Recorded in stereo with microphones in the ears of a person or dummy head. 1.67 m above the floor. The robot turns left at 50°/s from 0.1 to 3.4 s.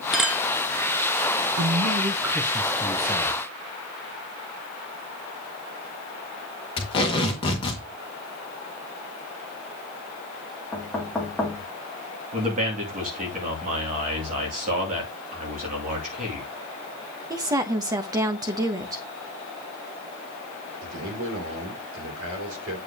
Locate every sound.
0.1 s a clink: 5° right (ahead or behind), 0.6 m; by 0.4 s 15° right (ahead or behind), 0.6 m
1.6 s a man speaking: 125° right, 0.6 m; by 3.4 s 145° left, 0.6 m
6.8 s tape being pulled: 25° left (ahead or behind), 1.7 m
10.7 s knocking: 5° left (ahead or behind), 2 m
12.3 s a man speaking: 45° right (ahead or behind), 2.5 m
17.3 s a woman speaking: 20° right (ahead or behind), 0.7 m
20.8 s a man speaking: 85° right, 2.5 m